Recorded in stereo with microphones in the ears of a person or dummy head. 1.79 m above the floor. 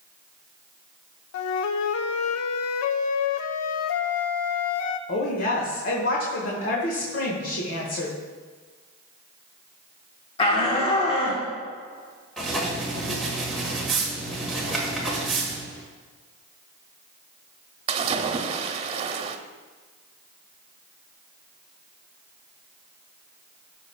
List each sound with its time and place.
1.3 s a flute: 75° left (ahead or behind), 0.5 m
5.1 s a woman speaking: 65° left (ahead or behind), 1.7 m
10.4 s a shout: 25° left (ahead or behind), 1.3 m
12.4 s writing: centre (ahead or behind), 2.0 m
17.9 s a splash: 35° right (ahead or behind), 0.8 m